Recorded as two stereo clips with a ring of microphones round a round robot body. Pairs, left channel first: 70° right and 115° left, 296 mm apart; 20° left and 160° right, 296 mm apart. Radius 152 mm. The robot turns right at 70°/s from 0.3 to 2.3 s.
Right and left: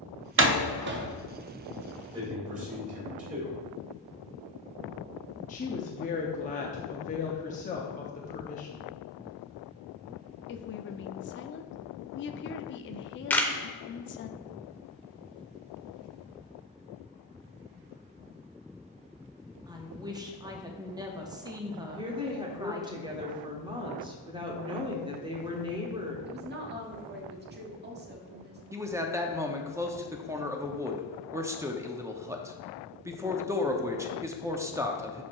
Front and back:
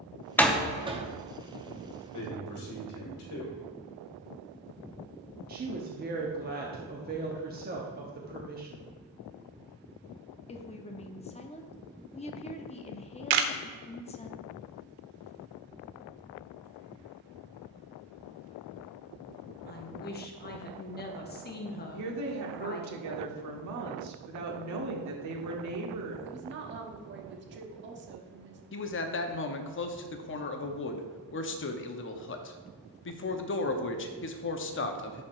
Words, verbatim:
Did he proceed to two? She was very glad to avail herself of the permission. If we remained silent, we appear to be inhaling an incense. I wish I had never seen her. Here they had worked together for months without knowing that they were neighbors. It was not long before I withdrew also from business. He was at that moment close to the corner of a wood where stood a little hut, before the door of which his horse stopped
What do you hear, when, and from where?
0.4 s a door slam: 105° left, 0.8 m; by 1.1 s 150° left, 0.8 m
2.1 s a man speaking: 40° left, 3 m; by 3.6 s 50° left, 3 m
5.5 s a woman speaking: 120° right, 0.8 m
10.5 s a woman speaking: 40° right, 0.7 m
13.3 s a camera shutter: 150° right, 0.6 m
19.7 s a woman speaking: 45° left, 0.9 m
21.9 s a woman speaking: 175° right, 1.4 m
26.3 s a woman speaking: 160° left, 1.2 m
28.7 s a man speaking: 35° left, 0.7 m